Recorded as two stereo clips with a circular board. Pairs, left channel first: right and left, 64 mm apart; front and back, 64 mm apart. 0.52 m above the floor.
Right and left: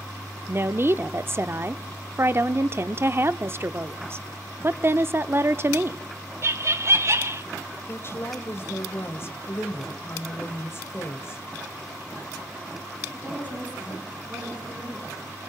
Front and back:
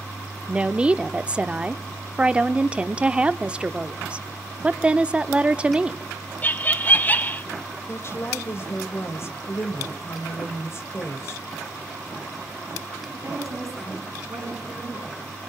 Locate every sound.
0.5 s a woman speaking: 115° left, 0.8 m
6.4 s laughter: 55° left, 1.3 m
7.9 s a woman speaking: 45° right, 2 m
13.1 s a woman speaking: 150° left, 7 m